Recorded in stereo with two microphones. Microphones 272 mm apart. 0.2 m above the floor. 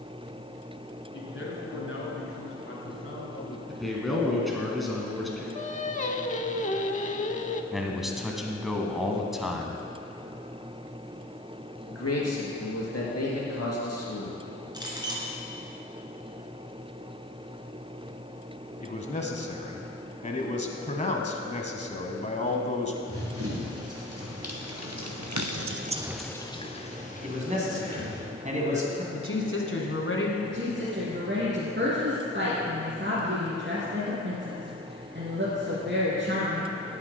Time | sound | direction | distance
1.1 | a man speaking | 45° left (ahead or behind) | 3 m
3.7 | a man speaking | centre (ahead or behind) | 1.7 m
5.5 | singing | 30° left (ahead or behind) | 0.6 m
7.7 | a man speaking | centre (ahead or behind) | 1.2 m
11.9 | a man speaking | 60° left (ahead or behind) | 3.5 m
14.7 | a clink | 15° right (ahead or behind) | 2 m
18.8 | a man speaking | 25° left (ahead or behind) | 1.2 m
23.1 | running footsteps | 55° right (ahead or behind) | 4 m
27.2 | a man speaking | 25° right (ahead or behind) | 2 m
29.1 | a woman speaking | 50° left (ahead or behind) | 1.7 m
30.4 | a woman speaking | 40° right (ahead or behind) | 2.5 m